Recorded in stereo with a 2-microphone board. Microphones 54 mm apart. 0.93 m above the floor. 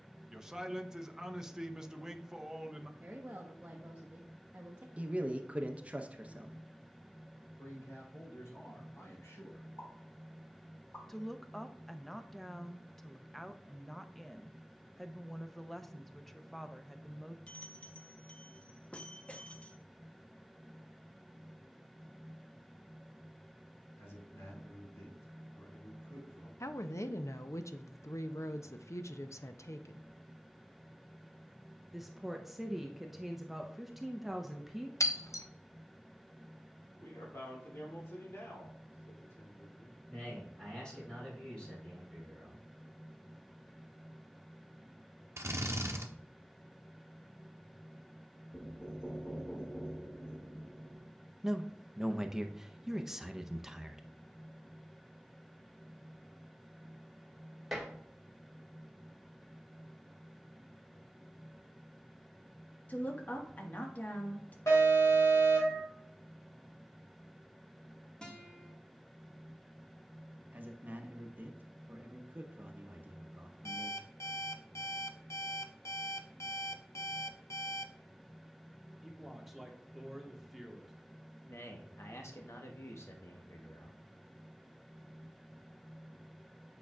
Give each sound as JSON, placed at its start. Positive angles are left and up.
{"t": 0.3, "sound": "a man speaking", "side_deg": -10, "distance_m": 0.7}
{"t": 3.0, "sound": "a woman speaking", "side_deg": -30, "distance_m": 0.8}
{"t": 5.0, "sound": "a man speaking", "side_deg": -25, "distance_m": 0.7}
{"t": 7.6, "sound": "a man speaking", "side_deg": 70, "distance_m": 3.0}
{"t": 9.8, "sound": "a pop", "side_deg": 45, "distance_m": 4.0}
{"t": 11.1, "sound": "a woman speaking", "side_deg": 5, "distance_m": 0.5}
{"t": 17.5, "sound": "a bell", "side_deg": 25, "distance_m": 0.6}
{"t": 24.0, "sound": "a man speaking", "side_deg": 60, "distance_m": 2.0}
{"t": 26.6, "sound": "a woman speaking", "side_deg": 70, "distance_m": 0.5}
{"t": 31.9, "sound": "a woman speaking", "side_deg": -5, "distance_m": 0.6}
{"t": 35.0, "sound": "breaking glass", "side_deg": 80, "distance_m": 0.6}
{"t": 37.0, "sound": "a man speaking", "side_deg": 55, "distance_m": 2.5}
{"t": 40.1, "sound": "a man speaking", "side_deg": 15, "distance_m": 4.0}
{"t": 45.4, "sound": "a drill", "side_deg": -65, "distance_m": 0.9}
{"t": 48.5, "sound": "knocking", "side_deg": 25, "distance_m": 1.9}
{"t": 51.4, "sound": "a man speaking", "side_deg": -10, "distance_m": 0.6}
{"t": 57.7, "sound": "dishes clattering", "side_deg": -5, "distance_m": 1.6}
{"t": 62.9, "sound": "a woman speaking", "side_deg": 30, "distance_m": 1.3}
{"t": 64.7, "sound": "an alarm", "side_deg": 70, "distance_m": 3.5}
{"t": 68.2, "sound": "a guitar", "side_deg": 15, "distance_m": 1.4}
{"t": 70.5, "sound": "a man speaking", "side_deg": -35, "distance_m": 0.8}
{"t": 73.7, "sound": "an alarm clock", "side_deg": 65, "distance_m": 0.7}
{"t": 79.0, "sound": "a man speaking", "side_deg": 0, "distance_m": 1.1}
{"t": 81.5, "sound": "a man speaking", "side_deg": 60, "distance_m": 1.0}